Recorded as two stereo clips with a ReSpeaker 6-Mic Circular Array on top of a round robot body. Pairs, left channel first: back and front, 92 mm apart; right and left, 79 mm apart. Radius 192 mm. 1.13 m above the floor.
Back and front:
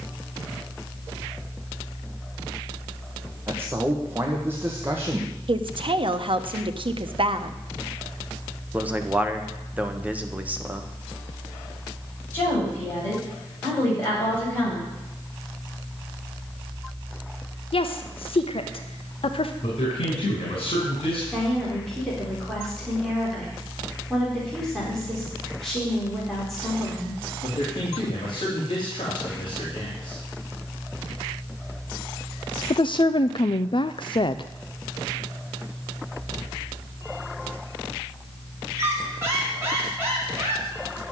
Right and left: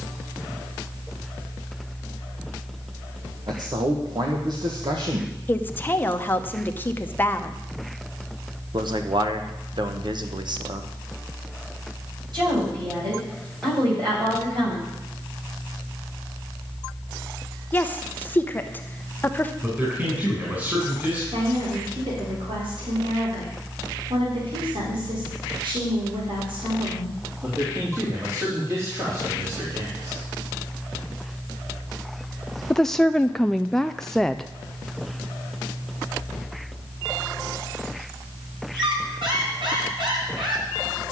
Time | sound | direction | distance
3.5 | a man speaking | 65° left | 1.7 m
5.5 | a woman speaking | 25° right | 1.0 m
8.7 | a man speaking | 75° left | 1.6 m
12.3 | a woman speaking | 115° left | 9 m
17.7 | a woman speaking | 160° right | 0.9 m
19.6 | a man speaking | 160° left | 4.5 m
21.3 | a woman speaking | 95° left | 5 m
27.4 | a man speaking | 145° left | 3.5 m
32.7 | a woman speaking | 175° right | 0.5 m
38.7 | a squeak | 65° left | 3 m